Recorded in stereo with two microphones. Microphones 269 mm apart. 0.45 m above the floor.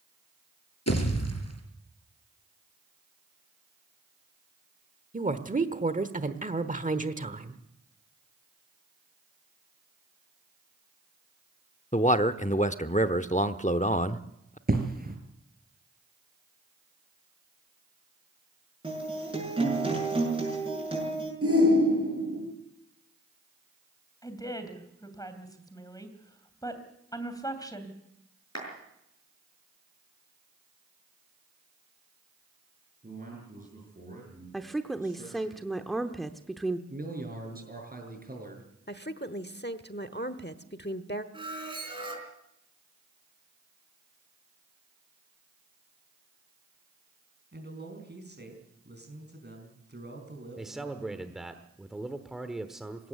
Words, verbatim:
You are three quarters of an hour behind your time. The water in the western rivers long flowed on. I did, replied Missus Maylie, but on reflection. The lamp was before it. And I frequently sank to my armpits between... Mill yards are highly colored. I frequently sank to my armpits between bare... And alone he sate, listening to them throughout the live. They celebrated that with a little party of some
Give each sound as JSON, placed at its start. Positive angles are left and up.
{"t": 0.9, "sound": "a pop", "side_deg": 70, "distance_m": 3.5}
{"t": 5.1, "sound": "a woman speaking", "side_deg": -30, "distance_m": 1.2}
{"t": 11.9, "sound": "a man speaking", "side_deg": 25, "distance_m": 0.7}
{"t": 14.7, "sound": "an explosion", "side_deg": -35, "distance_m": 3.0}
{"t": 18.8, "sound": "a guitar", "side_deg": -20, "distance_m": 6.5}
{"t": 21.4, "sound": "a shout", "side_deg": -55, "distance_m": 8.5}
{"t": 24.2, "sound": "a woman speaking", "side_deg": 15, "distance_m": 2.5}
{"t": 28.6, "sound": "a clap", "side_deg": 70, "distance_m": 6.5}
{"t": 33.0, "sound": "a man speaking", "side_deg": -30, "distance_m": 7.0}
{"t": 34.5, "sound": "a woman speaking", "side_deg": 0, "distance_m": 0.8}
{"t": 36.9, "sound": "a man speaking", "side_deg": -35, "distance_m": 6.0}
{"t": 38.9, "sound": "a woman speaking", "side_deg": 40, "distance_m": 1.0}
{"t": 41.3, "sound": "a squeak", "side_deg": -20, "distance_m": 4.0}
{"t": 47.5, "sound": "a man speaking", "side_deg": -40, "distance_m": 5.0}
{"t": 50.6, "sound": "a man speaking", "side_deg": 0, "distance_m": 1.1}